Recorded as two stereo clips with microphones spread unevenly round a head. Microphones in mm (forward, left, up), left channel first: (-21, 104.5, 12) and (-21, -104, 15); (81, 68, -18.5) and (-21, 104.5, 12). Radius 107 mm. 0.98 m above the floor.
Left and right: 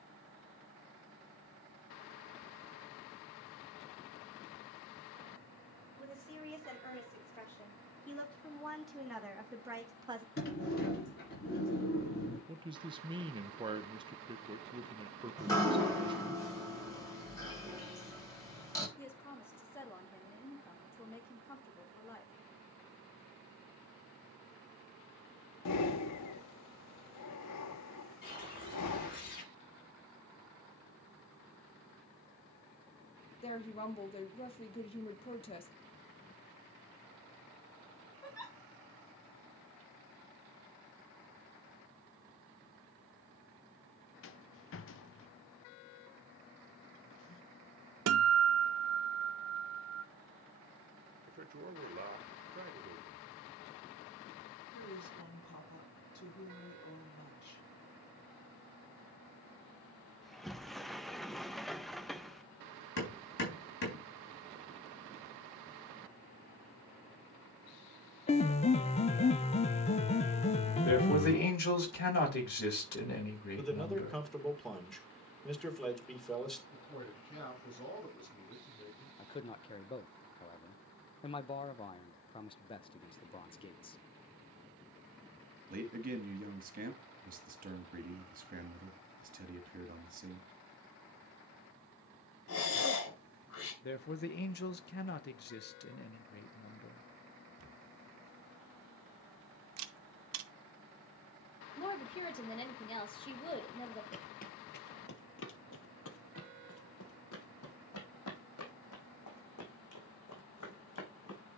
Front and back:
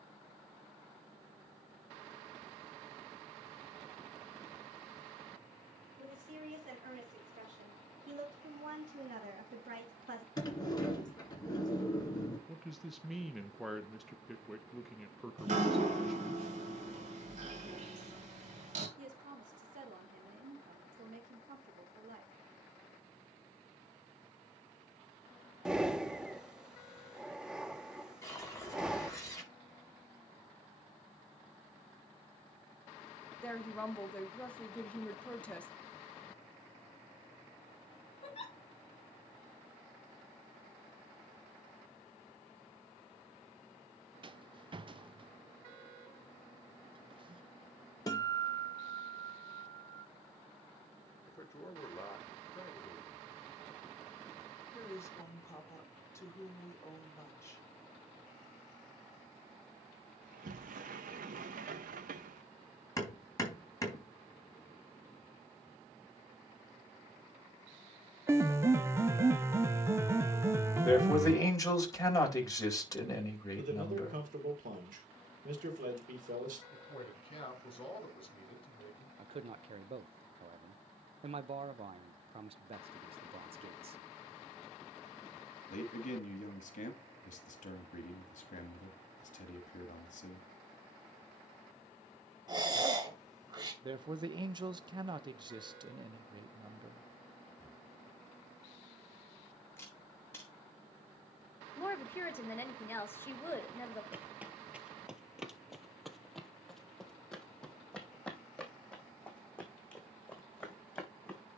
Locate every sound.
6.0 s a woman speaking: 165° left, 3 m; by 10.3 s 160° right, 1.1 m
10.4 s a sliding door: 40° left, 2.5 m
12.5 s a man speaking: 70° right, 0.7 m
15.4 s dripping: 165° left, 3 m
19.0 s a woman speaking: 170° left, 1.8 m
25.6 s breathing: 85° left, 0.7 m
28.2 s a whoosh: 45° left, 5 m
33.4 s a woman speaking: 35° left, 1.0 m
38.2 s a giggle: 15° left, 2.5 m
44.2 s a rattle: 110° left, 0.7 m
48.1 s a guitar: 80° right, 0.5 m
51.3 s a man speaking: 55° right, 1.1 m
54.7 s a woman speaking: 45° left, 3.5 m
60.2 s a sliding door: straight behind, 0.5 m
63.0 s hammering: 45° left, 3.5 m
68.3 s a piano: 135° left, 0.6 m
70.8 s a man speaking: 40° left, 4.5 m
73.6 s a man speaking: straight behind, 2.5 m
76.7 s a man speaking: 20° left, 4 m
79.2 s a man speaking: 140° left, 0.6 m
85.7 s a man speaking: 35° right, 1.0 m
92.5 s breathing: 115° left, 2 m
93.8 s a man speaking: 105° left, 0.7 m
97.6 s a camera shutter: 95° right, 0.8 m
101.8 s a woman speaking: 30° left, 1.0 m
104.1 s footsteps: 125° left, 1.1 m; by 111.4 s 60° left, 4 m